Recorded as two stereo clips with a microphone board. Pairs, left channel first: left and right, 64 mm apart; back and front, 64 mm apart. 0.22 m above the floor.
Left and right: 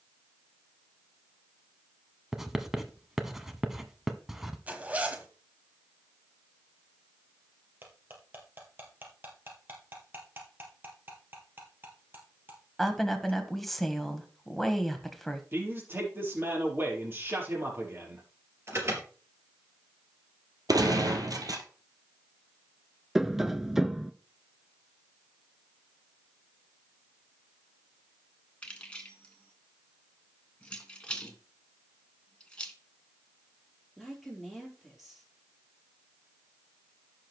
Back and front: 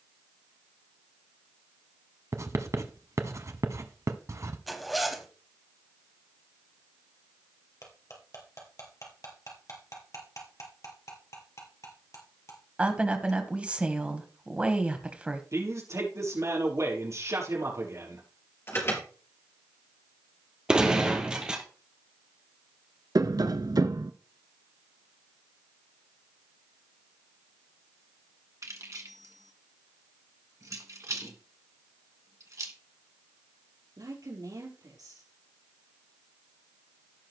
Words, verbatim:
Up and up and up we sailed, way up at first. Please take this man away and shut him up again. Like a mantis.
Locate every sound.
2.3 s writing: 10° right, 1.0 m
4.7 s a zipper: 85° right, 1.2 m
7.8 s cutlery clinking: 145° right, 2.5 m
12.8 s a woman speaking: 5° left, 1.3 m
15.5 s a man speaking: 35° right, 4.5 m
18.7 s an alarm: 130° right, 3.5 m
20.7 s a gunshot: 75° right, 1.5 m
23.1 s tapping: 5° right, 0.6 m
28.6 s keys jangling: 20° left, 1.6 m
34.0 s a woman speaking: straight ahead, 4.5 m